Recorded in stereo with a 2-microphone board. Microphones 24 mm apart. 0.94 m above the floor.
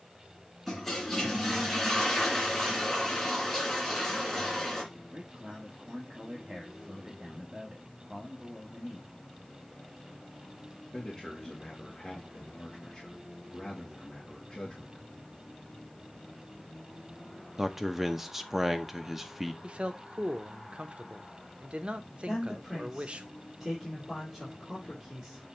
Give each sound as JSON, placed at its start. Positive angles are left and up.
{"t": 0.7, "sound": "a toilet flushing", "side_deg": 5, "distance_m": 2.5}
{"t": 4.9, "sound": "a man speaking", "side_deg": -30, "distance_m": 1.5}
{"t": 10.9, "sound": "a man speaking", "side_deg": 20, "distance_m": 1.9}
{"t": 17.6, "sound": "a man speaking", "side_deg": -10, "distance_m": 0.6}
{"t": 19.6, "sound": "a man speaking", "side_deg": -45, "distance_m": 0.8}
{"t": 22.3, "sound": "a man speaking", "side_deg": 0, "distance_m": 3.0}